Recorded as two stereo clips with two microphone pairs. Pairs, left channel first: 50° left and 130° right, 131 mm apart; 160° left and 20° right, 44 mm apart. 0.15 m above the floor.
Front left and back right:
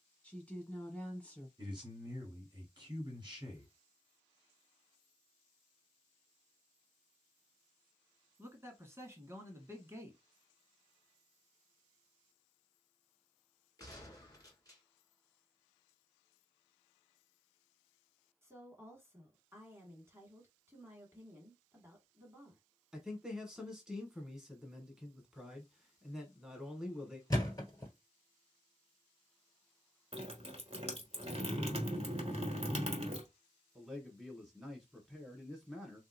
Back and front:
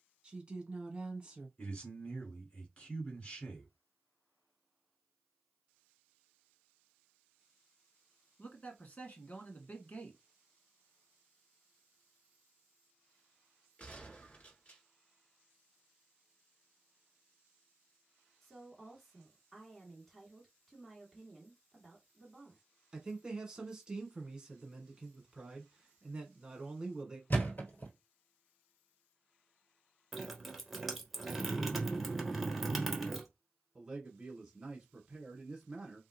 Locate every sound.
0.2 s a woman speaking: 10° right, 1.1 m
1.6 s a man speaking: 150° right, 1.9 m
8.4 s a man speaking: 175° left, 1.2 m
13.8 s a gunshot: 105° left, 1.4 m
18.4 s a woman speaking: 125° right, 1.6 m
22.9 s a man speaking: 50° right, 1.1 m
27.3 s a thud: 115° left, 1.4 m
30.1 s dripping: 110° right, 1.2 m
33.8 s a man speaking: 50° right, 1.0 m